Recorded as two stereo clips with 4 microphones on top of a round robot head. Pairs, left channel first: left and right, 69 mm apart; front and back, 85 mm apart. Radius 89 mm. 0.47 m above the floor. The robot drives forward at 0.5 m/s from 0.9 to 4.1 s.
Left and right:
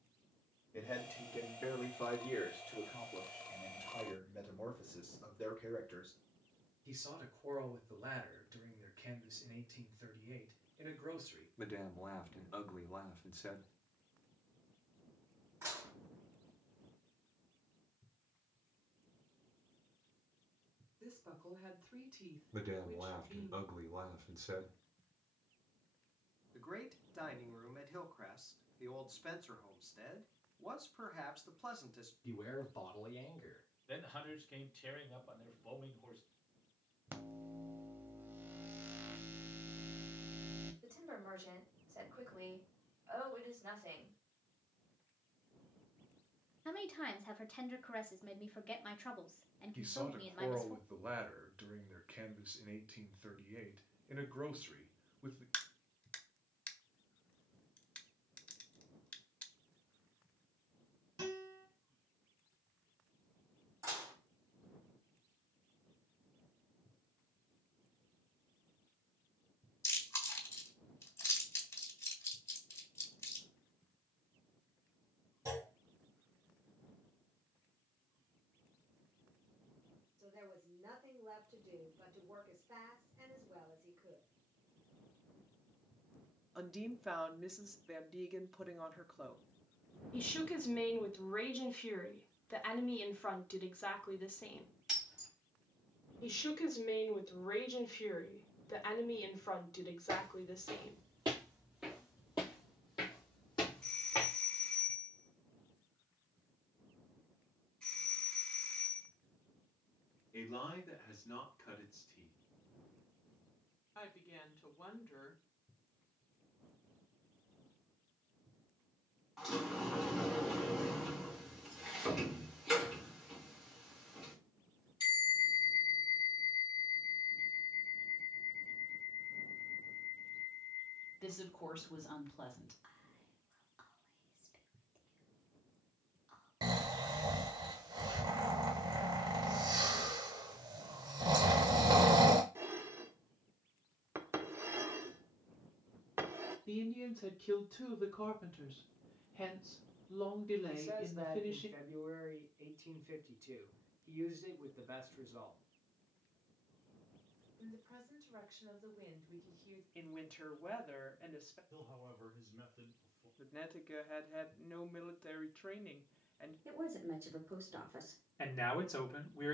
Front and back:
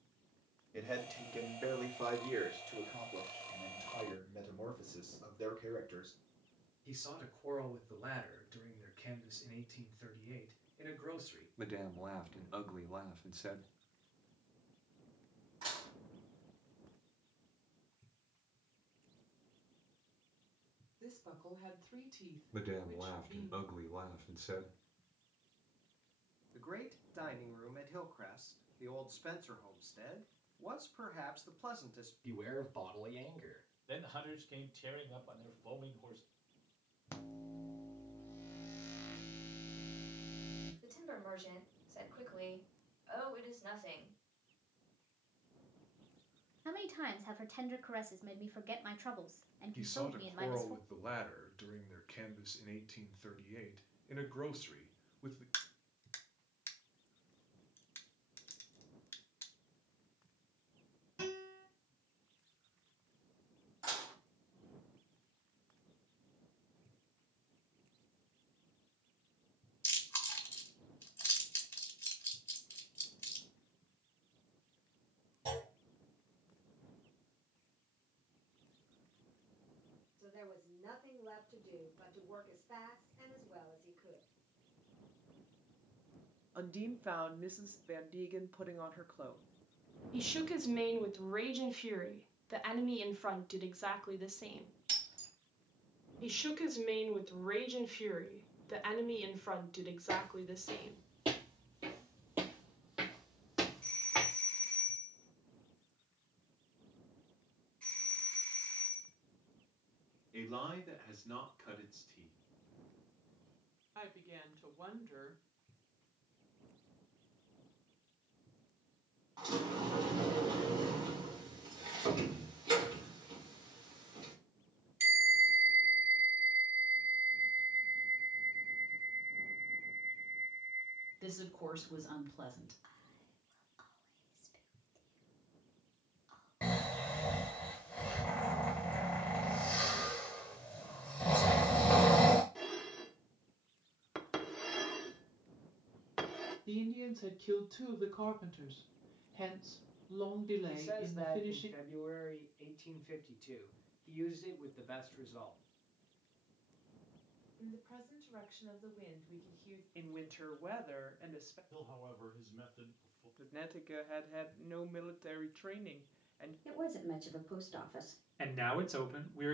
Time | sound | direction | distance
0.7 | a man speaking | 85° left | 1.3 m
6.8 | a man speaking | 125° right | 2.5 m
11.6 | a man speaking | 110° left | 0.9 m
15.6 | dishes clattering | 150° right | 2.5 m
21.0 | a woman speaking | 165° right | 2.5 m
22.5 | a man speaking | 115° right | 1.4 m
26.5 | a man speaking | straight behind | 1.2 m
32.2 | a man speaking | 105° left | 1.7 m
33.9 | a man speaking | 160° left | 1.6 m
37.1 | a microwave | 45° right | 0.7 m
40.8 | a woman speaking | 145° right | 3 m
46.6 | a woman speaking | 150° left | 0.9 m
49.8 | a man speaking | 75° right | 0.9 m
55.5 | a crack | 35° left | 0.8 m
61.2 | a guitar | 115° right | 2.0 m
63.8 | dishes clattering | 130° right | 1.8 m
69.8 | chewing | 60° left | 1.5 m
75.5 | a clunk | 140° right | 3 m
80.2 | a woman speaking | 125° right | 1.7 m
86.5 | a woman speaking | 175° right | 0.7 m
90.1 | a woman speaking | 100° left | 1.1 m
94.9 | breaking glass | 175° right | 1.3 m
96.2 | a woman speaking | 95° left | 1.4 m
100.1 | footsteps | 115° right | 1.0 m
103.8 | a doorbell | 45° left | 1.1 m
110.3 | a man speaking | 110° left | 1.3 m
114.0 | a woman speaking | 135° left | 1.3 m
119.4 | a sliding door | straight behind | 1.4 m
125.0 | a bell | 120° left | 1.5 m
131.2 | a woman speaking | 135° left | 1.8 m
132.8 | whispering | 160° right | 1.7 m
136.6 | snoring | 75° right | 0.6 m
142.6 | dishes clattering | 80° right | 0.6 m
146.7 | a woman speaking | 155° left | 1.8 m
150.7 | a man speaking | 75° right | 1.3 m
157.6 | a woman speaking | 115° right | 1.8 m
159.9 | a woman speaking | 145° left | 1.1 m
161.7 | a man speaking | 135° right | 3 m
163.4 | a woman speaking | 125° left | 0.7 m
166.7 | a woman speaking | 110° right | 1.1 m
168.4 | a man speaking | 90° left | 1.0 m